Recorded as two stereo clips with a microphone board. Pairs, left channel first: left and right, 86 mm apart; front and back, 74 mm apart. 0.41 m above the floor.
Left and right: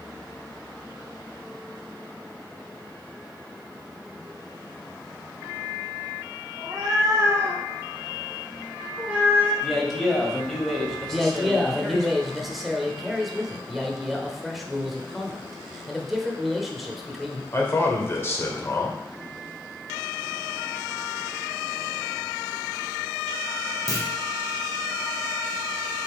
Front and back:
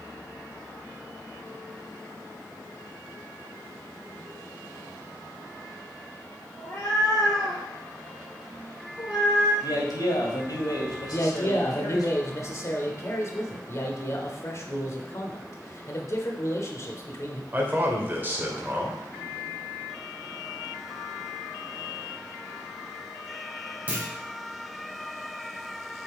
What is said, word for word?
The idea of a new age the idea of a new age necessarily carries with it the idea of fresh rules of conduct and of different relationships between... I thought of this, said Tom.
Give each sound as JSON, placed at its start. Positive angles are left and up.
{"t": 6.6, "sound": "a cat meowing", "azimuth_deg": -55, "distance_m": 2.5}
{"t": 9.6, "sound": "a man speaking", "azimuth_deg": 0, "distance_m": 2.0}
{"t": 11.1, "sound": "a man speaking", "azimuth_deg": 0, "distance_m": 1.1}
{"t": 17.5, "sound": "a man speaking", "azimuth_deg": 130, "distance_m": 1.5}
{"t": 23.9, "sound": "a clunk", "azimuth_deg": 120, "distance_m": 1.7}